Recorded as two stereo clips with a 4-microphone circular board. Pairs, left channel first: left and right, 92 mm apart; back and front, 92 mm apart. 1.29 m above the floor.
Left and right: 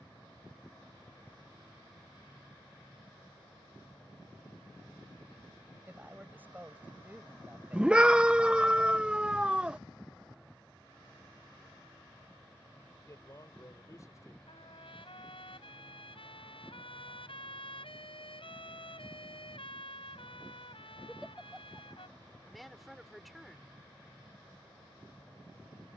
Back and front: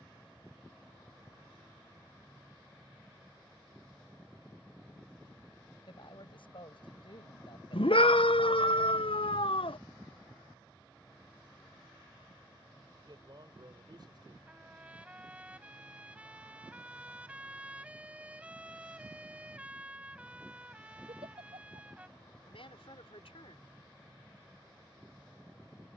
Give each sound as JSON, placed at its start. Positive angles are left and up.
{"t": 5.9, "sound": "a man speaking", "azimuth_deg": -160}
{"t": 7.7, "sound": "a scream", "azimuth_deg": -170}
{"t": 13.1, "sound": "a man speaking", "azimuth_deg": 35}
{"t": 14.5, "sound": "a trumpet", "azimuth_deg": 75}
{"t": 21.1, "sound": "a giggle", "azimuth_deg": -5}
{"t": 22.5, "sound": "a woman speaking", "azimuth_deg": 180}